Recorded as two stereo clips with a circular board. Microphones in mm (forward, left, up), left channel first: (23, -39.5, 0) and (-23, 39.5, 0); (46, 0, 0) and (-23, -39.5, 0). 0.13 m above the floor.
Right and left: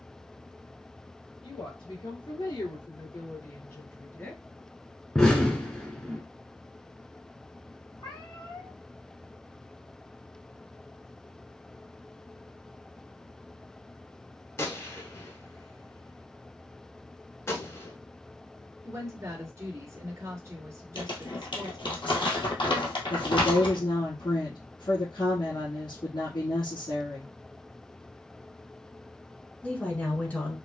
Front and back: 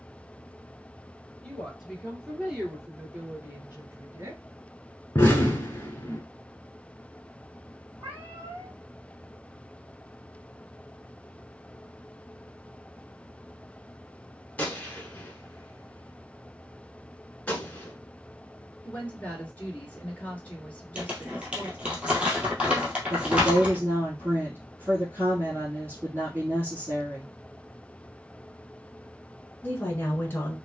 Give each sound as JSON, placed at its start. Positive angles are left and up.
{"t": 1.4, "sound": "a woman speaking", "azimuth_deg": -60, "distance_m": 2.0}
{"t": 5.2, "sound": "an explosion", "azimuth_deg": 20, "distance_m": 1.1}
{"t": 8.0, "sound": "a cat meowing", "azimuth_deg": -80, "distance_m": 1.7}
{"t": 14.6, "sound": "a gunshot", "azimuth_deg": -25, "distance_m": 1.3}
{"t": 18.8, "sound": "a woman speaking", "azimuth_deg": 90, "distance_m": 2.0}
{"t": 20.9, "sound": "crumpling", "azimuth_deg": -75, "distance_m": 1.8}
{"t": 23.1, "sound": "a woman speaking", "azimuth_deg": -90, "distance_m": 3.5}
{"t": 29.6, "sound": "a woman speaking", "azimuth_deg": 0, "distance_m": 1.3}